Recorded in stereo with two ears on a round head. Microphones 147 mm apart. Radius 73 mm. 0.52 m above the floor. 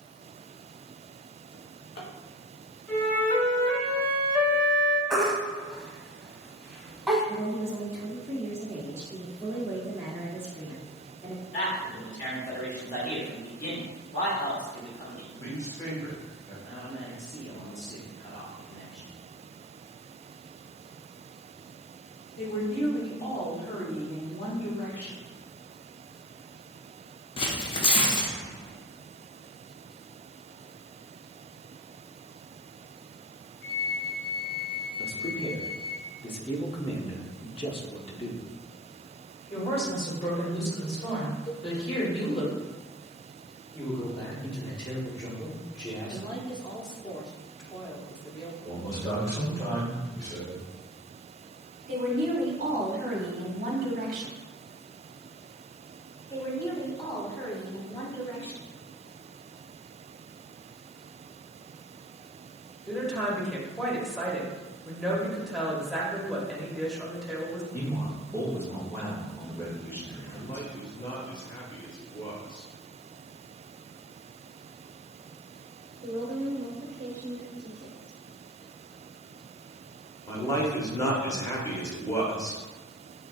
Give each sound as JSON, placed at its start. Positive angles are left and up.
{"t": 1.5, "sound": "a drawer", "side_deg": 60, "distance_m": 1.2}
{"t": 2.9, "sound": "a flute", "side_deg": 10, "distance_m": 1.2}
{"t": 5.1, "sound": "a baby crying", "side_deg": 0, "distance_m": 0.9}
{"t": 7.3, "sound": "a woman speaking", "side_deg": -15, "distance_m": 1.0}
{"t": 11.5, "sound": "a man speaking", "side_deg": 50, "distance_m": 1.7}
{"t": 15.3, "sound": "a man speaking", "side_deg": 20, "distance_m": 1.4}
{"t": 16.6, "sound": "a man speaking", "side_deg": 35, "distance_m": 1.1}
{"t": 22.4, "sound": "a woman speaking", "side_deg": 55, "distance_m": 1.7}
{"t": 27.4, "sound": "tearing paper", "side_deg": 30, "distance_m": 0.6}
{"t": 33.6, "sound": "a flute", "side_deg": 20, "distance_m": 1.0}
{"t": 35.0, "sound": "a man speaking", "side_deg": 35, "distance_m": 0.8}
{"t": 39.5, "sound": "a woman speaking", "side_deg": 35, "distance_m": 1.9}
{"t": 41.5, "sound": "a cowbell", "side_deg": 30, "distance_m": 0.6}
{"t": 43.7, "sound": "a man speaking", "side_deg": 25, "distance_m": 1.4}
{"t": 46.1, "sound": "a woman speaking", "side_deg": 25, "distance_m": 0.9}
{"t": 48.6, "sound": "a man speaking", "side_deg": 35, "distance_m": 2.0}
{"t": 51.9, "sound": "a woman speaking", "side_deg": -55, "distance_m": 1.3}
{"t": 56.3, "sound": "a woman speaking", "side_deg": 30, "distance_m": 1.5}
{"t": 62.9, "sound": "a woman speaking", "side_deg": 0, "distance_m": 0.9}
{"t": 67.7, "sound": "a man speaking", "side_deg": 15, "distance_m": 1.5}
{"t": 70.3, "sound": "a man speaking", "side_deg": 25, "distance_m": 0.8}
{"t": 76.0, "sound": "a woman speaking", "side_deg": -45, "distance_m": 1.1}
{"t": 80.3, "sound": "a man speaking", "side_deg": 20, "distance_m": 1.0}